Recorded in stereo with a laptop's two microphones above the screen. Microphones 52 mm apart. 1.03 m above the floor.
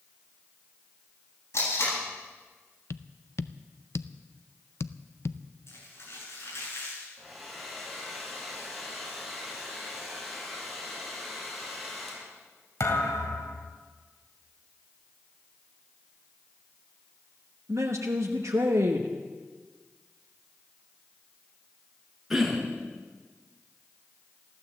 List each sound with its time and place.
1.5 s tape being pulled: 60° left (ahead or behind), 9.5 m
2.9 s tapping: 60° left (ahead or behind), 0.5 m
5.7 s crumpling: 60° left (ahead or behind), 7.5 m
7.2 s a hair dryer: centre (ahead or behind), 6.5 m
12.8 s a thud: 70° left (ahead or behind), 2 m
17.7 s a man speaking: 75° right (ahead or behind), 1.1 m
22.3 s throat clearing: 5° right (ahead or behind), 4 m